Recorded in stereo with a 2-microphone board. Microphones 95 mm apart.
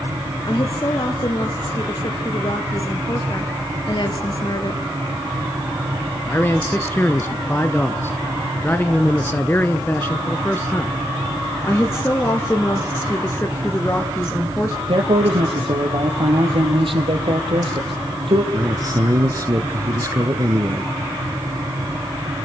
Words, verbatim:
I had so often wanted to take a trip through the Rockies in Polka, I had since Margaret. I ran six journeys with five dogs, driving them in the Siberian fashion for the first time. I had so often wanted to take a trip through the Rockies on horseback. Therefore, it is necessary by a final examination of their characteristics to I have signed the slip to be discovered anywhere.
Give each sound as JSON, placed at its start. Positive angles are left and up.
{"t": 0.5, "sound": "a woman speaking", "side_deg": 50, "distance_m": 1.8}
{"t": 6.3, "sound": "a man speaking", "side_deg": 20, "distance_m": 1.1}
{"t": 11.6, "sound": "a woman speaking", "side_deg": 25, "distance_m": 1.7}
{"t": 14.9, "sound": "a man speaking", "side_deg": -60, "distance_m": 4.5}
{"t": 18.5, "sound": "a man speaking", "side_deg": -35, "distance_m": 1.4}